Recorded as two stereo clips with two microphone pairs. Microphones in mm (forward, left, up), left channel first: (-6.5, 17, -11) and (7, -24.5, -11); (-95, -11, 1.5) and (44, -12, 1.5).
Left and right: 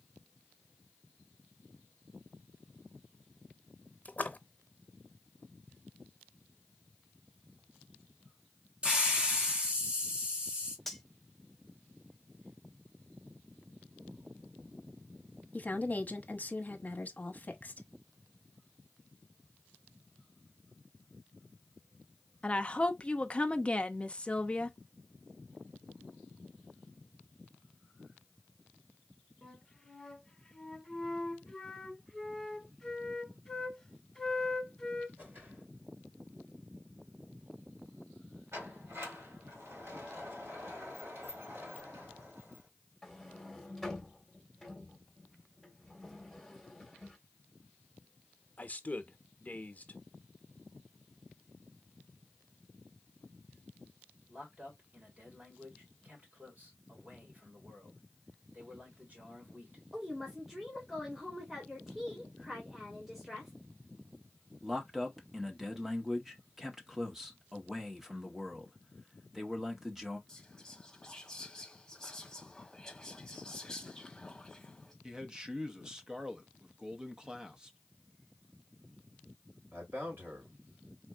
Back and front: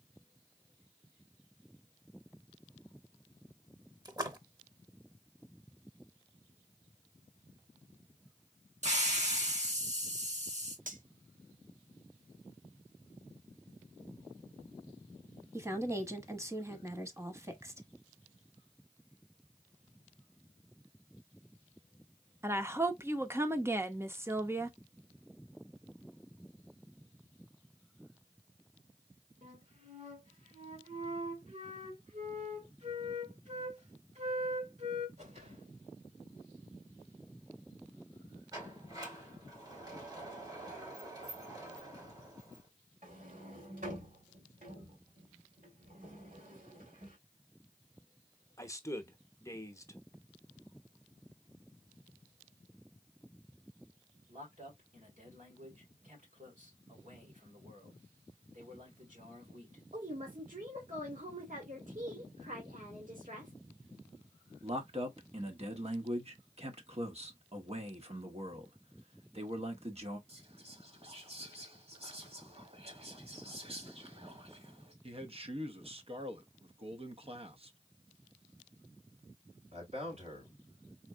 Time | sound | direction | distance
4.0 | a splash | 60° left | 0.8 m
8.8 | a hiss | 15° right | 1.4 m
10.9 | cutlery clinking | 20° left | 0.6 m
15.5 | a woman speaking | 65° left | 1.0 m
22.4 | a woman speaking | 65° left | 0.7 m
29.4 | a flute | 20° left | 1.1 m
35.2 | a whoosh | 35° right | 4 m
38.5 | a sliding door | 65° right | 2 m
43.0 | a sliding door | 15° left | 1.7 m
48.6 | a man speaking | 130° left | 0.8 m
54.3 | a man speaking | 20° right | 3 m
59.9 | a woman speaking | 5° left | 2.0 m
64.6 | a man speaking | 5° left | 1.0 m
70.3 | whispering | 30° left | 1.5 m
75.0 | a man speaking | 10° right | 0.7 m
79.7 | a man speaking | 35° right | 4 m